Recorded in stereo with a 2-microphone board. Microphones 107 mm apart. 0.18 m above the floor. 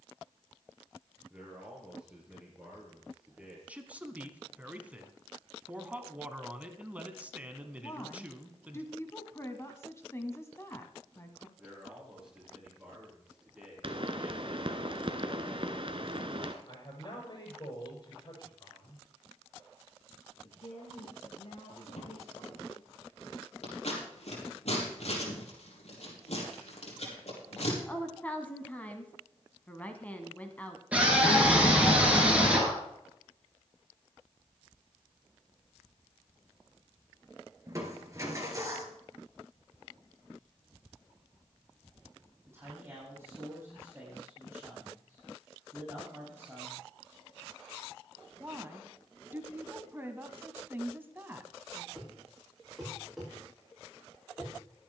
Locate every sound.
1.3 s a man speaking: 10° right (ahead or behind), 3 m
3.7 s a man speaking: 15° right (ahead or behind), 1.4 m
7.8 s a woman speaking: 25° left (ahead or behind), 1.4 m
11.6 s a man speaking: 10° right (ahead or behind), 5.5 m
13.8 s a pop: 50° right (ahead or behind), 1.1 m
16.7 s a man speaking: 40° left (ahead or behind), 8 m
20.4 s a man speaking: 65° left (ahead or behind), 4.5 m
21.9 s a drawer: 75° left (ahead or behind), 3 m
23.6 s scissors: 70° left (ahead or behind), 5 m
27.9 s a woman speaking: 15° left (ahead or behind), 1.2 m
30.9 s a scream: 15° right (ahead or behind), 3 m
37.7 s crushing: 30° right (ahead or behind), 2.5 m
42.5 s a man speaking: 20° right (ahead or behind), 8 m
48.4 s a woman speaking: 20° right (ahead or behind), 1.3 m
52.0 s a thud: centre (ahead or behind), 7.5 m